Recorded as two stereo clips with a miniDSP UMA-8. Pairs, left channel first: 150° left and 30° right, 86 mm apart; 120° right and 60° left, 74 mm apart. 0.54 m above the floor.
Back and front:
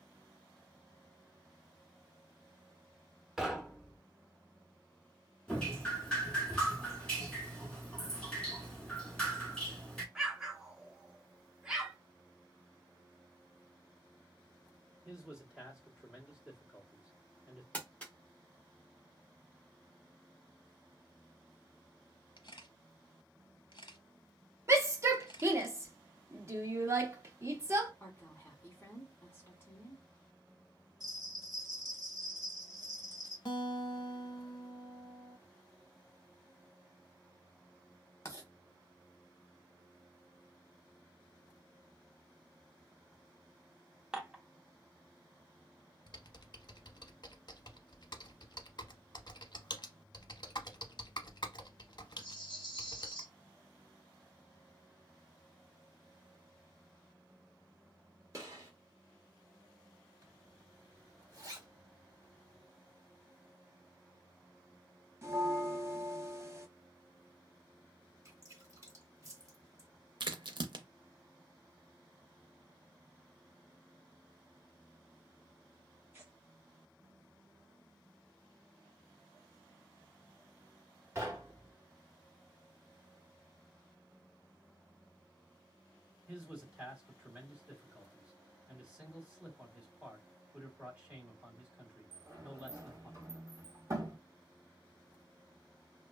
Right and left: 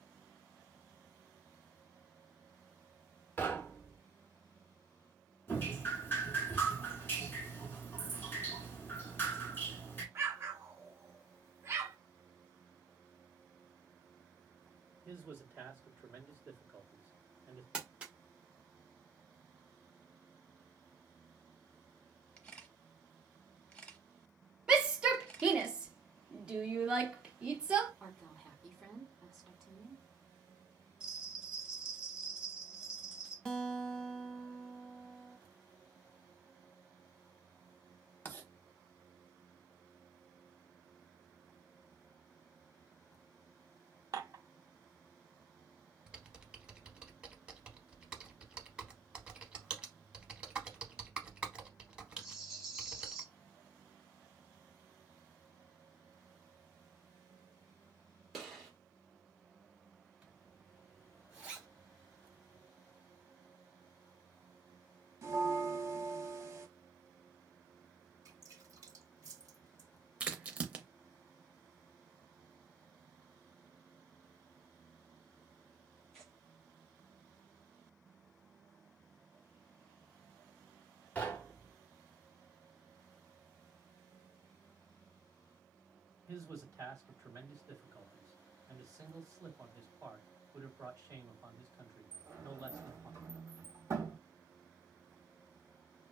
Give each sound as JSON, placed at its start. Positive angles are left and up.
{"t": 3.4, "sound": "knocking", "azimuth_deg": -105, "distance_m": 0.6}
{"t": 5.5, "sound": "dripping", "azimuth_deg": -140, "distance_m": 1.2}
{"t": 10.2, "sound": "an explosion", "azimuth_deg": 45, "distance_m": 0.6}
{"t": 15.1, "sound": "a man speaking", "azimuth_deg": 45, "distance_m": 1.3}
{"t": 17.7, "sound": "crumpling", "azimuth_deg": 105, "distance_m": 0.8}
{"t": 22.4, "sound": "a camera shutter", "azimuth_deg": 165, "distance_m": 0.6}
{"t": 24.7, "sound": "a shout", "azimuth_deg": -5, "distance_m": 0.7}
{"t": 28.0, "sound": "a woman speaking", "azimuth_deg": 150, "distance_m": 1.3}
{"t": 31.0, "sound": "a bell", "azimuth_deg": -10, "distance_m": 0.7}
{"t": 33.5, "sound": "a guitar", "azimuth_deg": 160, "distance_m": 0.7}
{"t": 38.2, "sound": "writing", "azimuth_deg": -175, "distance_m": 0.7}
{"t": 44.1, "sound": "dishes clattering", "azimuth_deg": 50, "distance_m": 0.5}
{"t": 46.1, "sound": "typing on a keyboard", "azimuth_deg": 140, "distance_m": 0.6}
{"t": 52.2, "sound": "a rattle", "azimuth_deg": 150, "distance_m": 0.7}
{"t": 58.3, "sound": "a gunshot", "azimuth_deg": -25, "distance_m": 1.2}
{"t": 60.2, "sound": "a zipper", "azimuth_deg": -10, "distance_m": 1.6}
{"t": 65.2, "sound": "a bell", "azimuth_deg": 20, "distance_m": 0.6}
{"t": 68.2, "sound": "dripping", "azimuth_deg": 20, "distance_m": 1.1}
{"t": 70.2, "sound": "a crack", "azimuth_deg": -10, "distance_m": 0.5}
{"t": 76.1, "sound": "tearing paper", "azimuth_deg": -45, "distance_m": 0.9}
{"t": 81.2, "sound": "knocking", "azimuth_deg": -65, "distance_m": 0.8}
{"t": 86.3, "sound": "a man speaking", "azimuth_deg": 40, "distance_m": 1.5}
{"t": 92.1, "sound": "a sliding door", "azimuth_deg": 20, "distance_m": 1.1}